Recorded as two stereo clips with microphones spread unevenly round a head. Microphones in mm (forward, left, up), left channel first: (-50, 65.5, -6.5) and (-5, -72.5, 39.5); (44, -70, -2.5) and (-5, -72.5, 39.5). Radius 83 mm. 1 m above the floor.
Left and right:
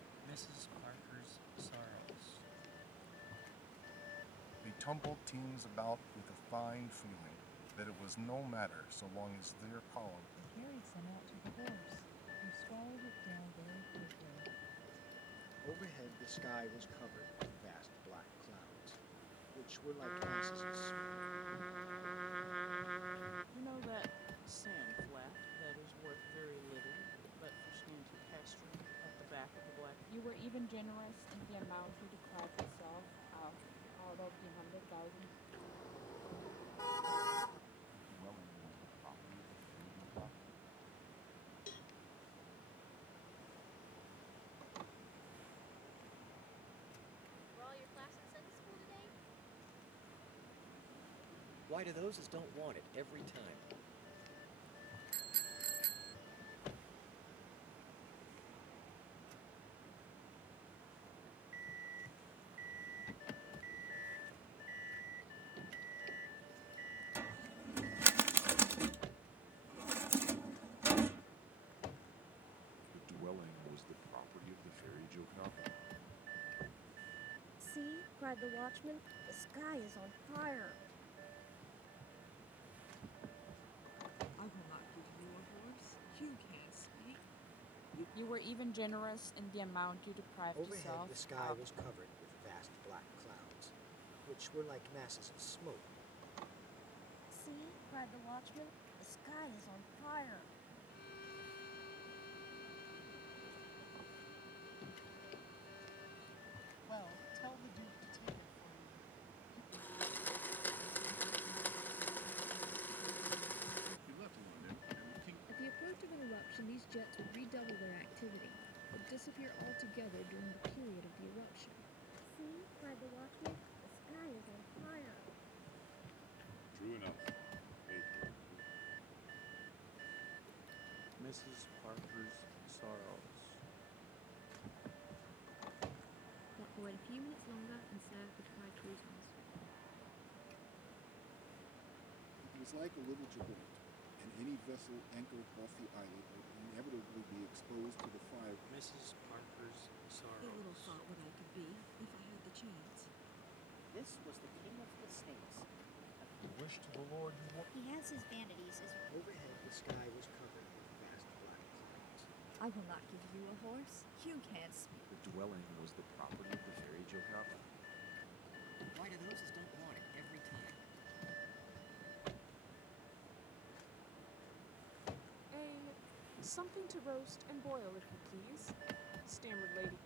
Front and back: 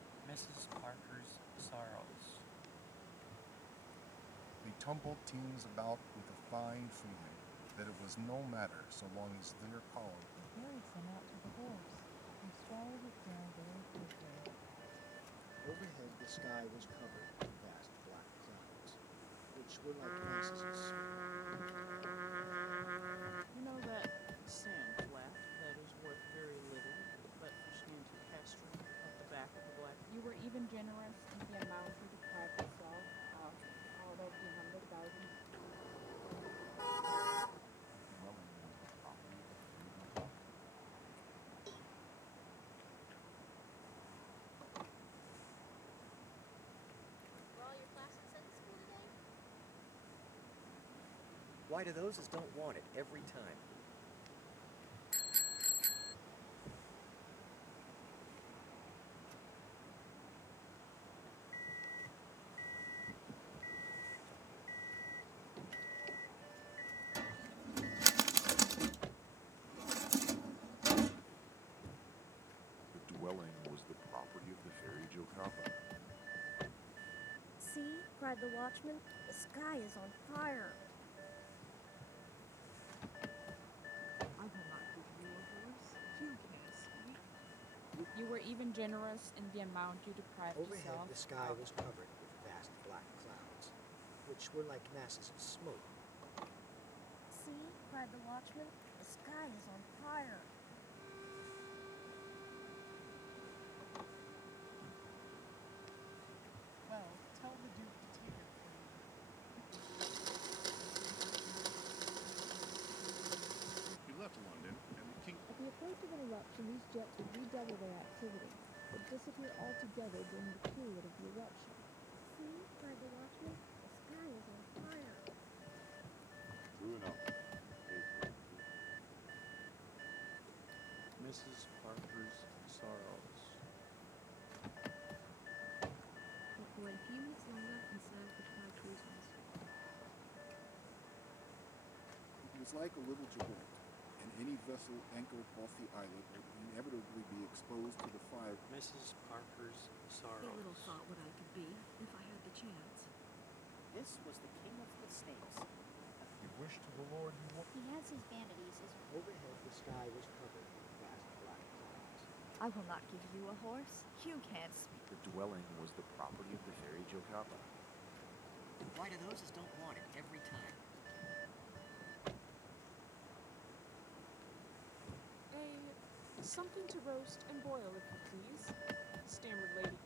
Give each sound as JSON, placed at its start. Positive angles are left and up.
{"t": 0.2, "sound": "a man speaking", "azimuth_deg": -45}
{"t": 4.6, "sound": "a man speaking", "azimuth_deg": -175}
{"t": 10.4, "sound": "a woman speaking", "azimuth_deg": 55}
{"t": 15.6, "sound": "a man speaking", "azimuth_deg": 180}
{"t": 20.0, "sound": "a trumpet", "azimuth_deg": -160}
{"t": 23.5, "sound": "a woman speaking", "azimuth_deg": -145}
{"t": 30.1, "sound": "a woman speaking", "azimuth_deg": 155}
{"t": 35.5, "sound": "a car horn", "azimuth_deg": 35}
{"t": 38.0, "sound": "a man speaking", "azimuth_deg": -150}
{"t": 41.7, "sound": "a cowbell", "azimuth_deg": 140}
{"t": 47.6, "sound": "a woman speaking", "azimuth_deg": 20}
{"t": 51.7, "sound": "a man speaking", "azimuth_deg": -125}
{"t": 55.1, "sound": "a bicycle bell", "azimuth_deg": -90}
{"t": 61.5, "sound": "an alarm clock", "azimuth_deg": 0}
{"t": 67.2, "sound": "a cupboard door", "azimuth_deg": -150}
{"t": 72.9, "sound": "a man speaking", "azimuth_deg": -80}
{"t": 77.6, "sound": "a woman speaking", "azimuth_deg": 5}
{"t": 84.4, "sound": "a woman speaking", "azimuth_deg": 160}
{"t": 88.2, "sound": "a woman speaking", "azimuth_deg": 150}
{"t": 90.5, "sound": "a man speaking", "azimuth_deg": -145}
{"t": 97.3, "sound": "a woman speaking", "azimuth_deg": 40}
{"t": 100.9, "sound": "a violin", "azimuth_deg": 125}
{"t": 106.9, "sound": "a man speaking", "azimuth_deg": 175}
{"t": 109.7, "sound": "a blender", "azimuth_deg": 165}
{"t": 114.1, "sound": "a man speaking", "azimuth_deg": -60}
{"t": 115.5, "sound": "a woman speaking", "azimuth_deg": 125}
{"t": 122.2, "sound": "a woman speaking", "azimuth_deg": -175}
{"t": 126.8, "sound": "a man speaking", "azimuth_deg": 120}
{"t": 131.2, "sound": "a man speaking", "azimuth_deg": -150}
{"t": 136.6, "sound": "a woman speaking", "azimuth_deg": -170}
{"t": 142.4, "sound": "a man speaking", "azimuth_deg": -20}
{"t": 148.7, "sound": "a man speaking", "azimuth_deg": -45}
{"t": 150.4, "sound": "a woman speaking", "azimuth_deg": -120}
{"t": 153.9, "sound": "a man speaking", "azimuth_deg": 10}
{"t": 156.4, "sound": "a man speaking", "azimuth_deg": 165}
{"t": 157.7, "sound": "a woman speaking", "azimuth_deg": 145}
{"t": 159.1, "sound": "a man speaking", "azimuth_deg": 85}
{"t": 162.6, "sound": "a woman speaking", "azimuth_deg": -25}
{"t": 165.1, "sound": "a man speaking", "azimuth_deg": -100}
{"t": 168.9, "sound": "a man speaking", "azimuth_deg": -100}
{"t": 175.5, "sound": "a woman speaking", "azimuth_deg": -150}